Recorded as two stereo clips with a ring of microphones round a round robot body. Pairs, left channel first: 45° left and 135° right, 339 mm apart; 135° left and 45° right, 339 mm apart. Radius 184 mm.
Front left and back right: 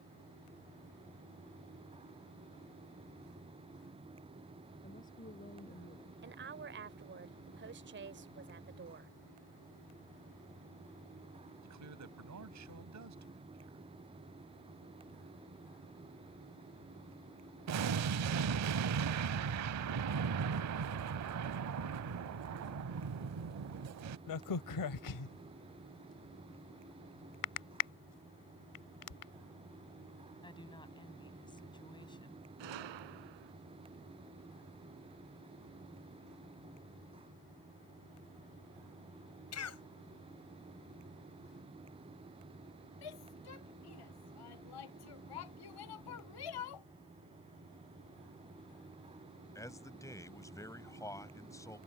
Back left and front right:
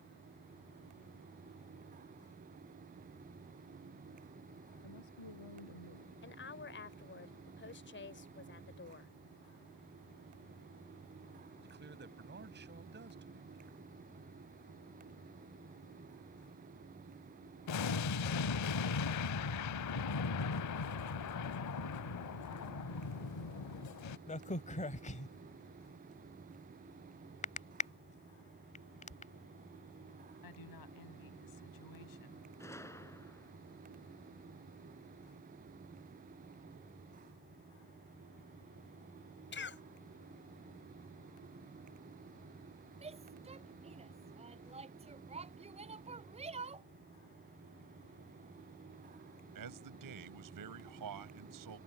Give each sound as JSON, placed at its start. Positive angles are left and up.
{"t": 4.8, "sound": "a woman speaking", "azimuth_deg": 115}
{"t": 6.2, "sound": "a woman speaking", "azimuth_deg": 180}
{"t": 11.6, "sound": "a man speaking", "azimuth_deg": -100}
{"t": 17.7, "sound": "an explosion", "azimuth_deg": 180}
{"t": 24.3, "sound": "a crack", "azimuth_deg": 65}
{"t": 30.4, "sound": "a woman speaking", "azimuth_deg": 120}
{"t": 32.6, "sound": "a gunshot", "azimuth_deg": -145}
{"t": 39.5, "sound": "a cough", "azimuth_deg": 80}
{"t": 43.0, "sound": "a shout", "azimuth_deg": 30}
{"t": 49.5, "sound": "a man speaking", "azimuth_deg": -35}